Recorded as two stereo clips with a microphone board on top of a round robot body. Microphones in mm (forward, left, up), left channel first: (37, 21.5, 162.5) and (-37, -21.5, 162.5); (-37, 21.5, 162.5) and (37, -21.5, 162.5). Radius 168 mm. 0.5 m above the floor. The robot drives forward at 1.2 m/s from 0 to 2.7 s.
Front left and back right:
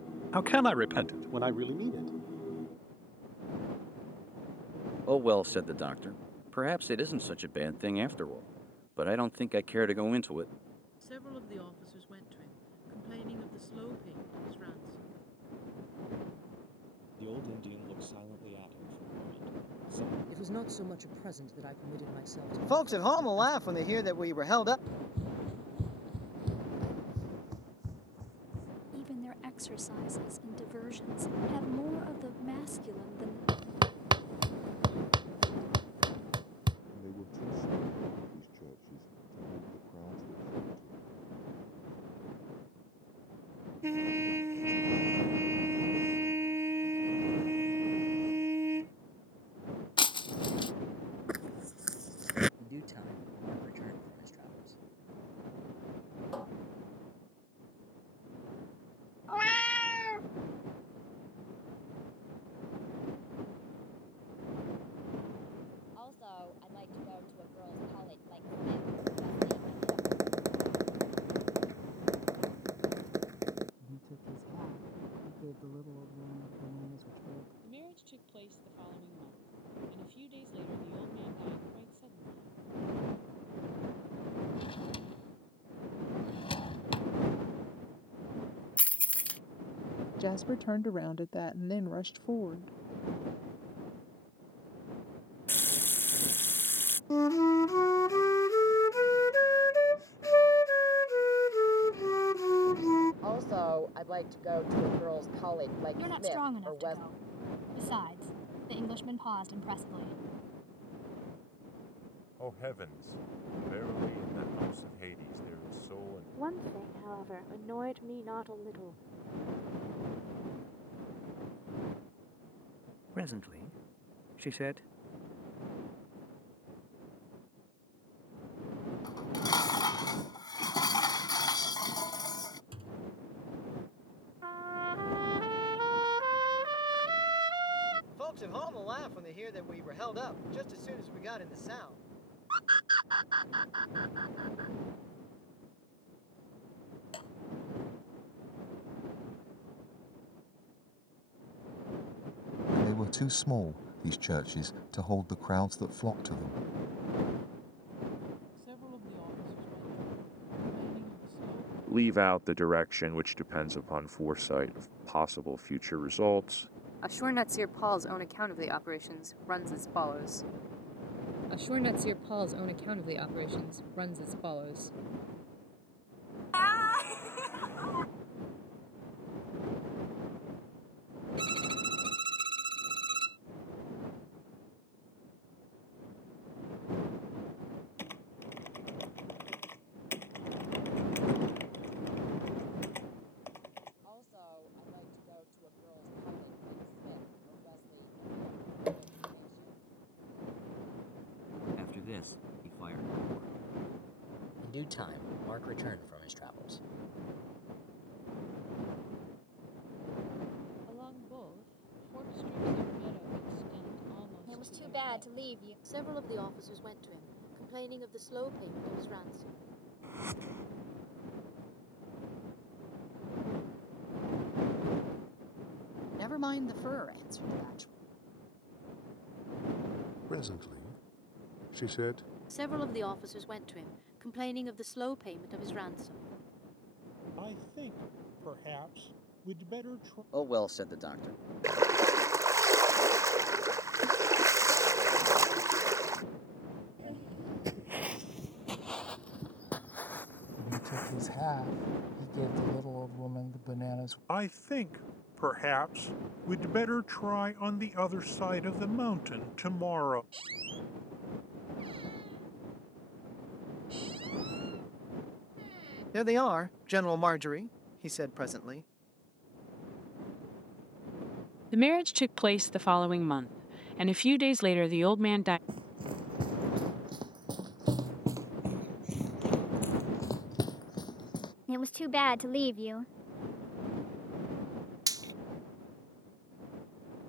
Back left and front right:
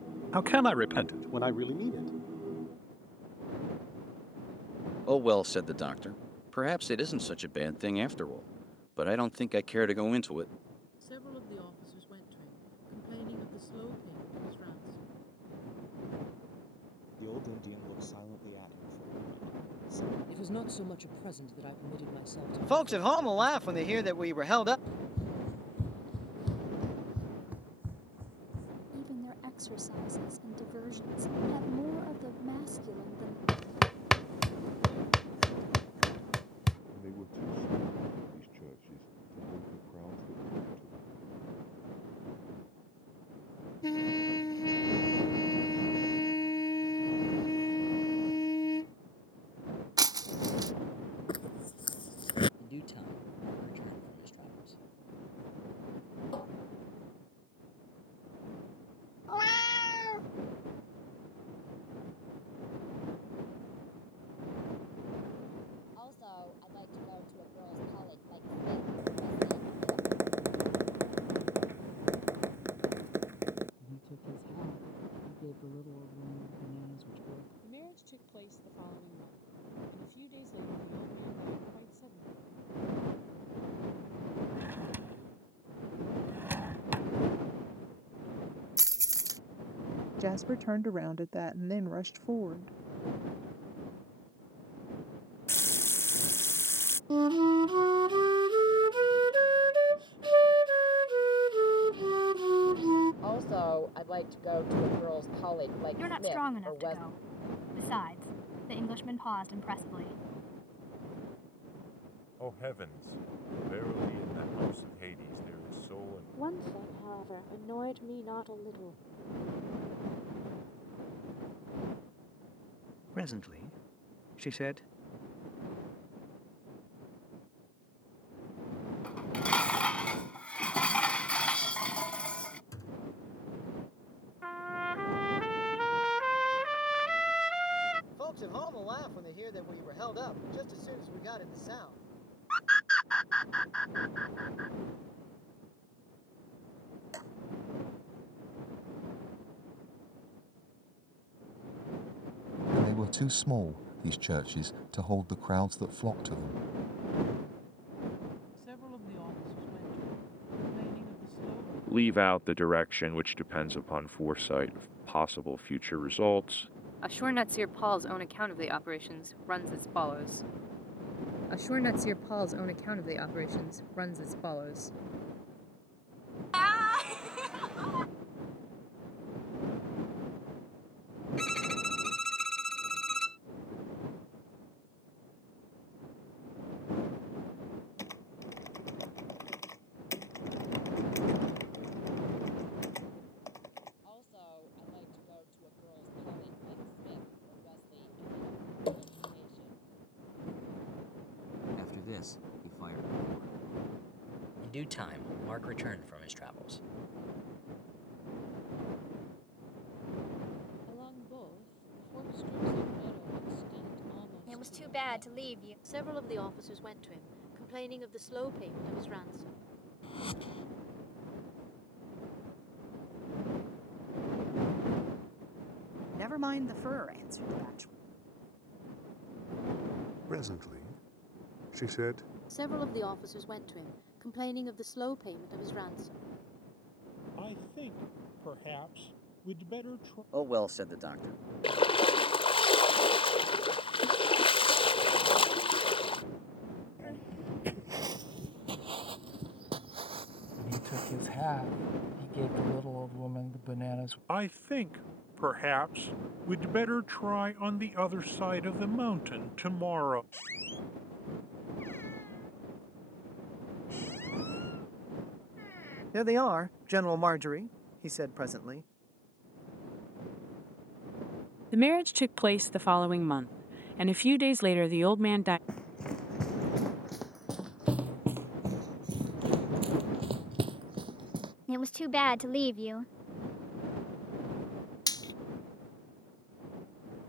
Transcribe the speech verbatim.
How can I repent it when I really need it? Oh, well, said the doctor. Perhaps it isn't such a bad thing after all, but I don't think I care to go into it. Several of the officers went to him, complaining of the slow payment of his ransom. The old Indian looked silently at him for a moment. So it was not so much a present that I permitted myself to... Folks at home will laugh when they hear that we were held up. Even their exercises and diversions have more of the masculine than... They were too small, these churches, to hold the crowds that flocked to them. In due time, Mark returned from his travels. Also, I'd like to go to a girls' college like this. He took his hat. He gave the little old woman the bananas which broke. The marriage took place the following month, and a few days later the old man died quite suddenly. Jasper turned around at that and then rushed forward. Also, I'd like to go to a girls' college like You're not Smith strong enough or West. To go. Besides, the Englishman paused impressively. Oh heavens! Verily, in the house of Hades there is soul and... One thing, however, annoyed me not a little. Presently, she said, Folks at home will laugh when they hear that we were held up just as soon as we got into sound. And they were too small, these churches, to hold the crowds that flocked to them. Several of the officers went to him, complaining of the slow... Leave out the direction which depends upon foresight of possible future results. Ashur-natsir Pal's own account of the operations runs as follows. Ashur-natsir Pal's own account of the operations runs as follows. After this, he fired an order. In due time, Mark returned from his travels. Along both, Fort Street and Willow extend almost... It was too bad to leave you. Several of the officers went to him, complaining of the slow payment of his ransom. Never mind the fur, answered the bachelor. Presently, she said. Several of the officers went to him, complaining of the slow payment of his ransom. I think, perhaps, we'd better try... Oh, well, said the doctor. He took his hat. He gave the little old woman the bananas. I think, perhaps, we'd better try on the other side of the mountain tomorrow. There they are, General Marjorie, he said presently. The marriage took place the following month, and a few days later the old man died. It was too bad to leave you.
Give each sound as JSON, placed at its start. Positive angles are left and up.
{"t": 0.3, "sound": "a man speaking", "azimuth_deg": -5}
{"t": 5.1, "sound": "a man speaking", "azimuth_deg": -130}
{"t": 11.0, "sound": "a woman speaking", "azimuth_deg": 115}
{"t": 17.2, "sound": "a man speaking", "azimuth_deg": -165}
{"t": 20.3, "sound": "a woman speaking", "azimuth_deg": 165}
{"t": 22.6, "sound": "a man speaking", "azimuth_deg": 55}
{"t": 24.9, "sound": "running footsteps", "azimuth_deg": 180}
{"t": 28.9, "sound": "a woman speaking", "azimuth_deg": -60}
{"t": 33.5, "sound": "hammering", "azimuth_deg": -125}
{"t": 36.9, "sound": "a man speaking", "azimuth_deg": 75}
{"t": 43.8, "sound": "a trumpet", "azimuth_deg": 165}
{"t": 50.0, "sound": "breaking glass", "azimuth_deg": 10}
{"t": 51.3, "sound": "a zipper", "azimuth_deg": 125}
{"t": 52.6, "sound": "a man speaking", "azimuth_deg": 160}
{"t": 56.3, "sound": "a cupboard door", "azimuth_deg": 120}
{"t": 59.3, "sound": "a cat meowing", "azimuth_deg": 105}
{"t": 66.0, "sound": "a woman speaking", "azimuth_deg": 105}
{"t": 69.0, "sound": "tapping", "azimuth_deg": -95}
{"t": 73.8, "sound": "a woman speaking", "azimuth_deg": 160}
{"t": 77.6, "sound": "a woman speaking", "azimuth_deg": -160}
{"t": 84.5, "sound": "a drawer", "azimuth_deg": 35}
{"t": 88.8, "sound": "keys jangling", "azimuth_deg": -35}
{"t": 90.2, "sound": "a woman speaking", "azimuth_deg": 15}
{"t": 95.5, "sound": "a running tap", "azimuth_deg": 90}
{"t": 97.1, "sound": "a flute", "azimuth_deg": -15}
{"t": 103.2, "sound": "a woman speaking", "azimuth_deg": 170}
{"t": 106.0, "sound": "a woman speaking", "azimuth_deg": -140}
{"t": 112.4, "sound": "a man speaking", "azimuth_deg": 90}
{"t": 116.4, "sound": "a woman speaking", "azimuth_deg": 140}
{"t": 123.2, "sound": "a man speaking", "azimuth_deg": -150}
{"t": 129.0, "sound": "dishes clattering", "azimuth_deg": 70}
{"t": 132.7, "sound": "a thud", "azimuth_deg": -160}
{"t": 134.4, "sound": "a trumpet", "azimuth_deg": -115}
{"t": 138.1, "sound": "a man speaking", "azimuth_deg": 115}
{"t": 142.5, "sound": "a scream", "azimuth_deg": -130}
{"t": 147.1, "sound": "dripping", "azimuth_deg": 20}
{"t": 152.7, "sound": "a man speaking", "azimuth_deg": -5}
{"t": 158.6, "sound": "a woman speaking", "azimuth_deg": -130}
{"t": 161.9, "sound": "a man speaking", "azimuth_deg": -155}
{"t": 167.0, "sound": "a woman speaking", "azimuth_deg": 75}
{"t": 171.5, "sound": "a woman speaking", "azimuth_deg": -160}
{"t": 176.5, "sound": "laughter", "azimuth_deg": 40}
{"t": 181.4, "sound": "a violin", "azimuth_deg": -125}
{"t": 188.0, "sound": "typing on a keyboard", "azimuth_deg": 95}
{"t": 194.0, "sound": "a woman speaking", "azimuth_deg": 155}
{"t": 198.9, "sound": "dripping", "azimuth_deg": 135}
{"t": 201.8, "sound": "a man speaking", "azimuth_deg": 100}
{"t": 204.6, "sound": "a man speaking", "azimuth_deg": 65}
{"t": 210.9, "sound": "a woman speaking", "azimuth_deg": 135}
{"t": 214.5, "sound": "a woman speaking", "azimuth_deg": -125}
{"t": 215.8, "sound": "a woman speaking", "azimuth_deg": -115}
{"t": 220.0, "sound": "a whoosh", "azimuth_deg": 150}
{"t": 226.2, "sound": "a woman speaking", "azimuth_deg": 20}
{"t": 230.3, "sound": "a man speaking", "azimuth_deg": 15}
{"t": 232.5, "sound": "a woman speaking", "azimuth_deg": 115}
{"t": 237.4, "sound": "a man speaking", "azimuth_deg": 175}
{"t": 240.3, "sound": "a man speaking", "azimuth_deg": 10}
{"t": 241.6, "sound": "a splash", "azimuth_deg": 155}
{"t": 247.0, "sound": "footsteps", "azimuth_deg": -150}
{"t": 250.6, "sound": "a woman speaking", "azimuth_deg": 75}
{"t": 254.3, "sound": "a man speaking", "azimuth_deg": 15}
{"t": 260.3, "sound": "a squeak", "azimuth_deg": -145}
{"t": 266.1, "sound": "a man speaking", "azimuth_deg": -55}
{"t": 271.7, "sound": "a woman speaking", "azimuth_deg": -80}
{"t": 275.7, "sound": "running footsteps", "azimuth_deg": -130}
{"t": 281.7, "sound": "a woman speaking", "azimuth_deg": 85}
{"t": 285.1, "sound": "frying", "azimuth_deg": 175}